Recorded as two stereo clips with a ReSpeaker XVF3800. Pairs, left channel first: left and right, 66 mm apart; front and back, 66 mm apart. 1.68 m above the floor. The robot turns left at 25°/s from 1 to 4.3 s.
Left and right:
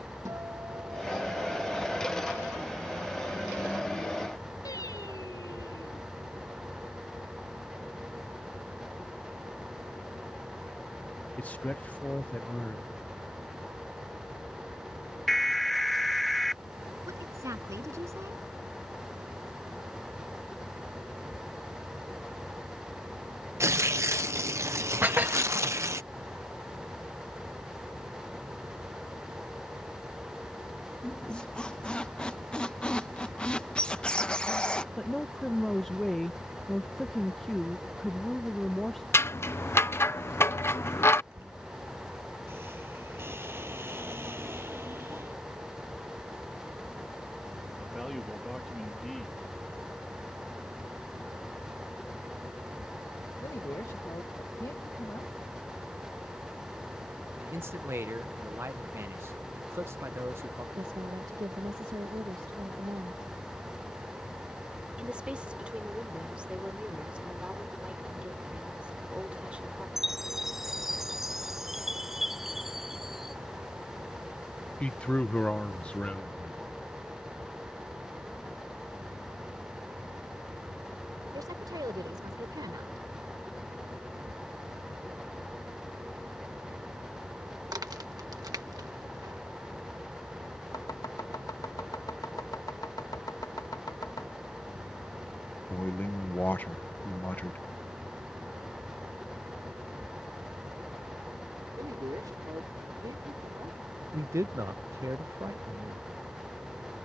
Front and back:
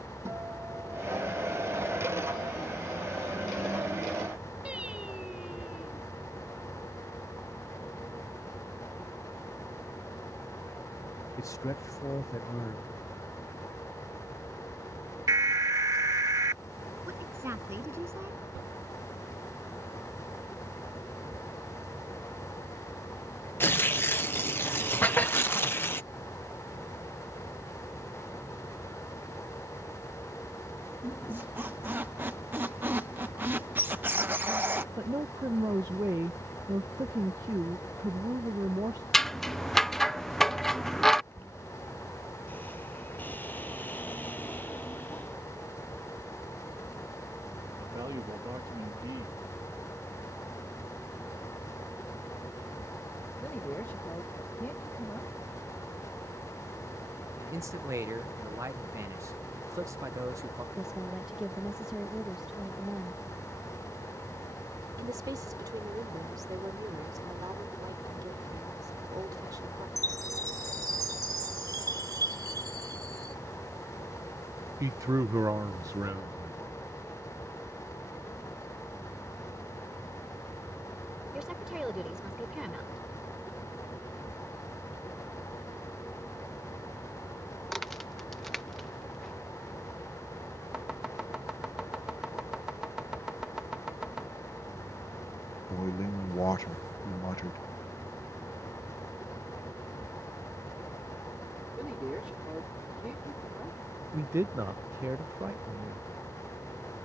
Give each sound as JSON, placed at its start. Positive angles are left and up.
{"t": 0.2, "sound": "a guitar", "azimuth_deg": -130}
{"t": 4.7, "sound": "singing", "azimuth_deg": 110}
{"t": 11.4, "sound": "a man speaking", "azimuth_deg": 25}
{"t": 15.3, "sound": "an alarm", "azimuth_deg": 175}
{"t": 17.1, "sound": "a woman speaking", "azimuth_deg": -130}
{"t": 23.6, "sound": "tearing paper", "azimuth_deg": -50}
{"t": 25.0, "sound": "dishes clattering", "azimuth_deg": -45}
{"t": 31.0, "sound": "a squeak", "azimuth_deg": 155}
{"t": 35.0, "sound": "a woman speaking", "azimuth_deg": 175}
{"t": 39.1, "sound": "scissors", "azimuth_deg": 80}
{"t": 41.3, "sound": "a squeak", "azimuth_deg": -50}
{"t": 47.8, "sound": "a man speaking", "azimuth_deg": 180}
{"t": 53.4, "sound": "a man speaking", "azimuth_deg": 55}
{"t": 57.4, "sound": "a man speaking", "azimuth_deg": -140}
{"t": 60.8, "sound": "a woman speaking", "azimuth_deg": -100}
{"t": 65.0, "sound": "a woman speaking", "azimuth_deg": -165}
{"t": 70.0, "sound": "a chime", "azimuth_deg": -175}
{"t": 74.8, "sound": "a man speaking", "azimuth_deg": 160}
{"t": 81.3, "sound": "a woman speaking", "azimuth_deg": -100}
{"t": 87.6, "sound": "a crack", "azimuth_deg": -85}
{"t": 90.7, "sound": "chopping", "azimuth_deg": 105}
{"t": 95.7, "sound": "a man speaking", "azimuth_deg": 25}
{"t": 101.8, "sound": "a man speaking", "azimuth_deg": -105}
{"t": 104.1, "sound": "a man speaking", "azimuth_deg": -130}